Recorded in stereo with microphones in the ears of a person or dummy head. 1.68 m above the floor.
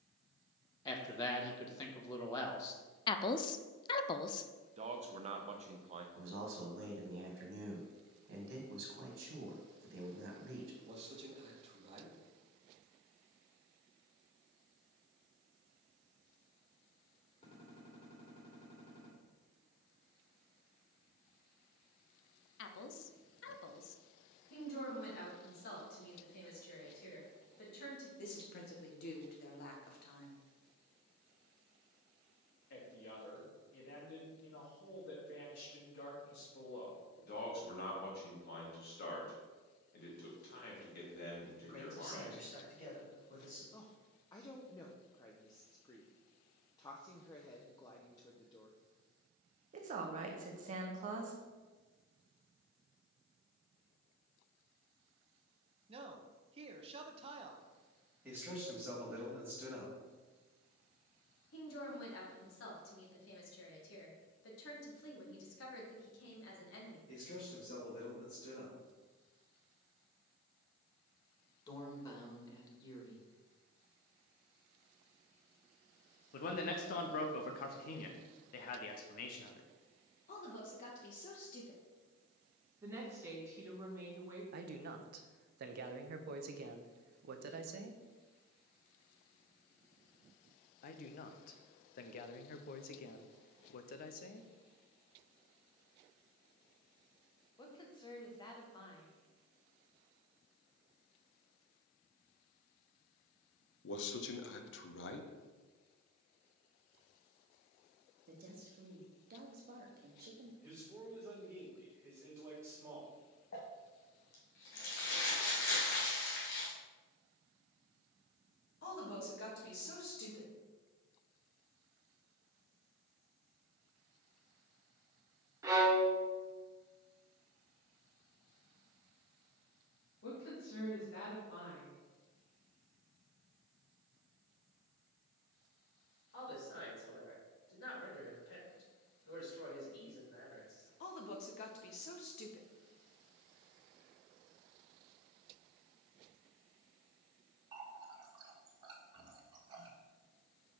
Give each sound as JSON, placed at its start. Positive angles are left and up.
{"t": 0.8, "sound": "a man speaking", "side_deg": 20, "distance_m": 1.1}
{"t": 3.1, "sound": "a woman speaking", "side_deg": 25, "distance_m": 0.5}
{"t": 4.8, "sound": "a man speaking", "side_deg": -35, "distance_m": 0.8}
{"t": 6.2, "sound": "a man speaking", "side_deg": -75, "distance_m": 1.6}
{"t": 10.8, "sound": "a man speaking", "side_deg": -35, "distance_m": 1.7}
{"t": 17.4, "sound": "a gunshot", "side_deg": 35, "distance_m": 2.0}
{"t": 22.6, "sound": "a woman speaking", "side_deg": 75, "distance_m": 0.7}
{"t": 24.5, "sound": "a woman speaking", "side_deg": 60, "distance_m": 2.5}
{"t": 28.2, "sound": "a woman speaking", "side_deg": 65, "distance_m": 1.4}
{"t": 32.7, "sound": "a man speaking", "side_deg": 70, "distance_m": 3.0}
{"t": 37.2, "sound": "a man speaking", "side_deg": 60, "distance_m": 2.0}
{"t": 41.6, "sound": "a man speaking", "side_deg": 50, "distance_m": 3.0}
{"t": 43.7, "sound": "a woman speaking", "side_deg": 25, "distance_m": 0.8}
{"t": 49.7, "sound": "a woman speaking", "side_deg": -40, "distance_m": 0.9}
{"t": 55.9, "sound": "a man speaking", "side_deg": -35, "distance_m": 0.9}
{"t": 58.2, "sound": "a man speaking", "side_deg": -5, "distance_m": 2.5}
{"t": 61.5, "sound": "a woman speaking", "side_deg": 85, "distance_m": 1.9}
{"t": 67.1, "sound": "a man speaking", "side_deg": 50, "distance_m": 2.0}
{"t": 71.7, "sound": "a man speaking", "side_deg": 20, "distance_m": 1.7}
{"t": 76.3, "sound": "a man speaking", "side_deg": 60, "distance_m": 0.8}
{"t": 80.3, "sound": "a woman speaking", "side_deg": 45, "distance_m": 1.3}
{"t": 82.8, "sound": "a woman speaking", "side_deg": -15, "distance_m": 1.5}
{"t": 84.5, "sound": "a man speaking", "side_deg": -60, "distance_m": 0.8}
{"t": 90.8, "sound": "a man speaking", "side_deg": 60, "distance_m": 0.7}
{"t": 97.6, "sound": "a woman speaking", "side_deg": 30, "distance_m": 1.3}
{"t": 103.8, "sound": "a man speaking", "side_deg": 75, "distance_m": 0.8}
{"t": 108.3, "sound": "a woman speaking", "side_deg": -45, "distance_m": 1.3}
{"t": 110.6, "sound": "a man speaking", "side_deg": -10, "distance_m": 2.5}
{"t": 113.5, "sound": "crumpling", "side_deg": 65, "distance_m": 1.8}
{"t": 118.8, "sound": "a woman speaking", "side_deg": 65, "distance_m": 2.5}
{"t": 125.6, "sound": "a violin", "side_deg": -15, "distance_m": 1.0}
{"t": 130.2, "sound": "a woman speaking", "side_deg": 75, "distance_m": 2.0}
{"t": 136.3, "sound": "a woman speaking", "side_deg": 75, "distance_m": 3.5}
{"t": 141.0, "sound": "a woman speaking", "side_deg": 50, "distance_m": 0.9}
{"t": 147.7, "sound": "a running tap", "side_deg": -30, "distance_m": 1.5}